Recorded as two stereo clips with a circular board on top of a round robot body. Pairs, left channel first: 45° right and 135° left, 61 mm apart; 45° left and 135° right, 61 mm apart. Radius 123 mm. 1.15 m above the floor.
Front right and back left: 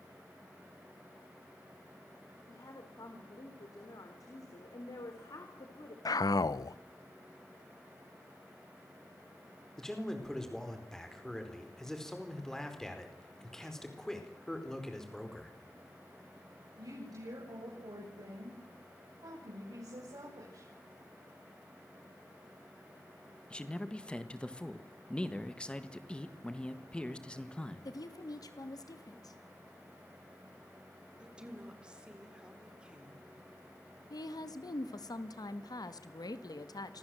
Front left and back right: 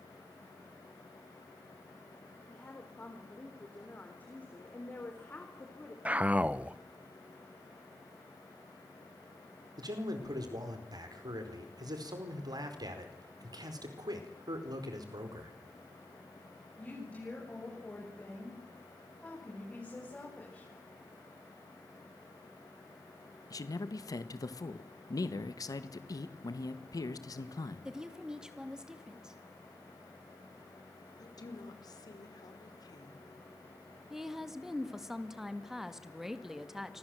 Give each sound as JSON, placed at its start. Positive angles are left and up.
{"t": 2.5, "sound": "a woman speaking", "azimuth_deg": -20, "distance_m": 3.5}
{"t": 6.0, "sound": "a man speaking", "azimuth_deg": -65, "distance_m": 0.7}
{"t": 9.8, "sound": "a man speaking", "azimuth_deg": -130, "distance_m": 4.5}
{"t": 16.8, "sound": "a woman speaking", "azimuth_deg": 120, "distance_m": 8.0}
{"t": 23.5, "sound": "a man speaking", "azimuth_deg": 30, "distance_m": 1.9}
{"t": 27.9, "sound": "a woman speaking", "azimuth_deg": -55, "distance_m": 3.0}
{"t": 31.2, "sound": "a woman speaking", "azimuth_deg": 60, "distance_m": 4.0}
{"t": 34.1, "sound": "a woman speaking", "azimuth_deg": -50, "distance_m": 1.9}